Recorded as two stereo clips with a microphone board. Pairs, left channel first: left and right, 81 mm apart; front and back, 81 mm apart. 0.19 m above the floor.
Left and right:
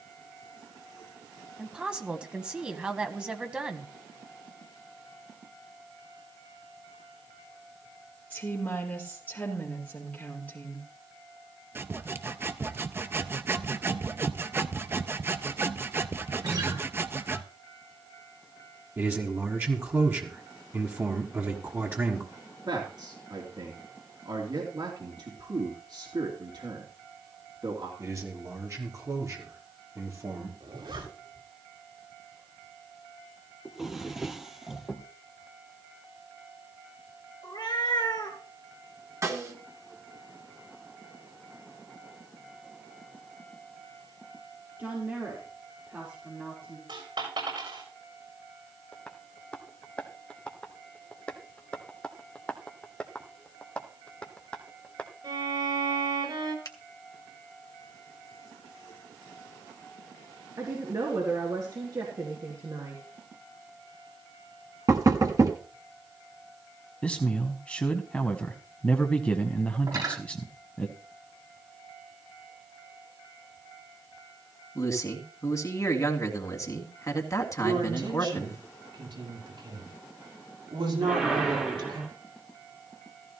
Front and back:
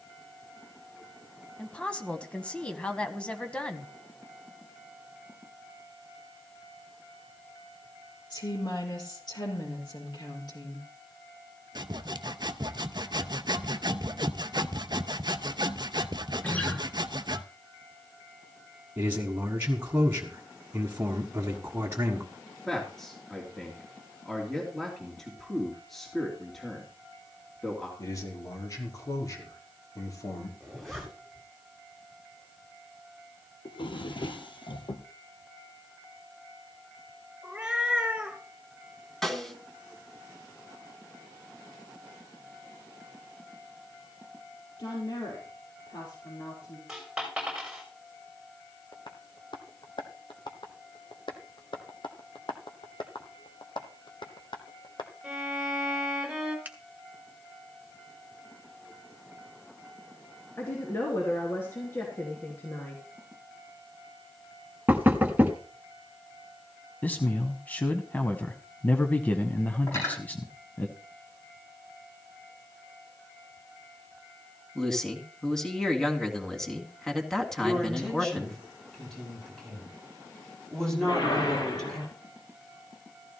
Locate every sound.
1.6 s a woman speaking: 40° right, 1.2 m
8.3 s a woman speaking: 20° left, 4.5 m
11.8 s sawing: 150° right, 0.6 m
16.4 s a guitar: 70° right, 2 m
19.0 s a man speaking: 130° right, 1.5 m
22.7 s a man speaking: 85° right, 3.5 m
28.0 s a man speaking: 40° right, 4.5 m
30.6 s a zipper: 90° right, 7 m
33.6 s a drawer: 5° right, 1.5 m
37.4 s a cat meowing: 105° left, 1.9 m
39.2 s a snare drum: 80° right, 1.8 m
44.8 s a woman speaking: 20° right, 5 m
46.9 s a dropped coin: 95° right, 7 m
48.9 s tapping: 15° left, 1.4 m
55.2 s a violin: 100° right, 5 m
56.6 s a finger snap: 110° left, 1.6 m
60.6 s a woman speaking: 55° right, 3 m
64.9 s knocking: 120° right, 1.3 m
67.0 s a man speaking: 35° left, 1.1 m
69.9 s cutlery clinking: 55° right, 6 m
74.8 s a man speaking: 80° left, 2 m
77.6 s a woman speaking: 85° right, 10 m
81.0 s a whoosh: 10° right, 5 m